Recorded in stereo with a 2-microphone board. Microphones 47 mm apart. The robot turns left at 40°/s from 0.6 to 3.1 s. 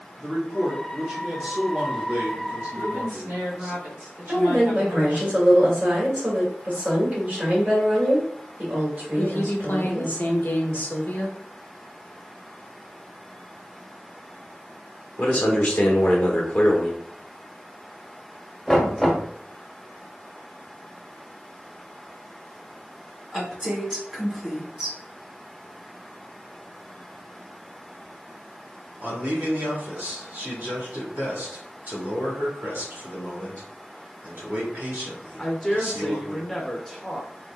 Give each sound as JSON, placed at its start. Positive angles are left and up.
{"t": 0.2, "sound": "a man speaking", "side_deg": -15, "distance_m": 1.1}
{"t": 2.8, "sound": "a woman speaking", "side_deg": -50, "distance_m": 1.8}
{"t": 4.3, "sound": "a woman speaking", "side_deg": -30, "distance_m": 2.0}
{"t": 9.1, "sound": "a woman speaking", "side_deg": 40, "distance_m": 1.0}
{"t": 15.2, "sound": "a man speaking", "side_deg": 30, "distance_m": 1.1}
{"t": 18.7, "sound": "knocking", "side_deg": 5, "distance_m": 1.7}
{"t": 23.3, "sound": "a woman speaking", "side_deg": -15, "distance_m": 1.8}
{"t": 29.0, "sound": "a man speaking", "side_deg": -40, "distance_m": 1.7}
{"t": 35.4, "sound": "a woman speaking", "side_deg": 10, "distance_m": 1.3}